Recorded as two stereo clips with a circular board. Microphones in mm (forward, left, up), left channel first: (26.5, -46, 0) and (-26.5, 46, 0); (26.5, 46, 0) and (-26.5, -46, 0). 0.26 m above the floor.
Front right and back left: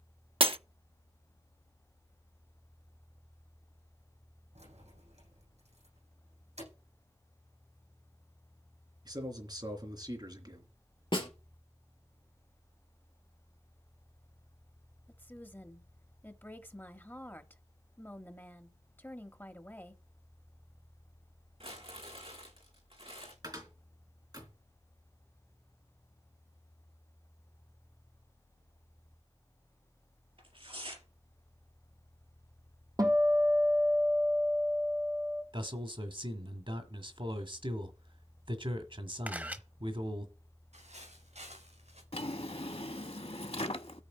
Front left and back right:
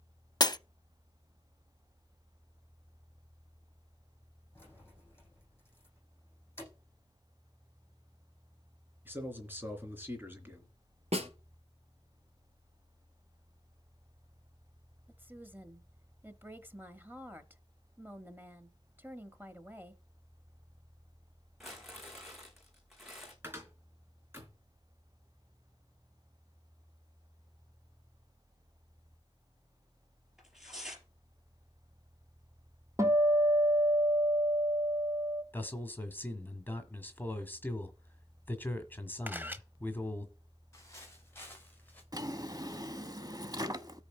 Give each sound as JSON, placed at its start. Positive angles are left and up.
{"t": 0.4, "sound": "breaking glass", "azimuth_deg": 105, "distance_m": 0.5}
{"t": 4.5, "sound": "keys jangling", "azimuth_deg": 130, "distance_m": 7.5}
{"t": 9.1, "sound": "a man speaking", "azimuth_deg": 170, "distance_m": 3.0}
{"t": 11.1, "sound": "a snare drum", "azimuth_deg": -105, "distance_m": 2.5}
{"t": 15.1, "sound": "a woman speaking", "azimuth_deg": -95, "distance_m": 1.0}
{"t": 21.6, "sound": "crumpling", "azimuth_deg": 150, "distance_m": 5.0}
{"t": 23.4, "sound": "a cupboard door", "azimuth_deg": 170, "distance_m": 3.0}
{"t": 30.4, "sound": "tearing paper", "azimuth_deg": 155, "distance_m": 3.5}
{"t": 33.0, "sound": "a guitar", "azimuth_deg": 175, "distance_m": 1.5}
{"t": 35.5, "sound": "a man speaking", "azimuth_deg": 125, "distance_m": 1.5}
{"t": 39.3, "sound": "a camera shutter", "azimuth_deg": -175, "distance_m": 0.8}
{"t": 40.7, "sound": "footsteps", "azimuth_deg": 125, "distance_m": 5.0}
{"t": 42.1, "sound": "a drawer", "azimuth_deg": -70, "distance_m": 0.7}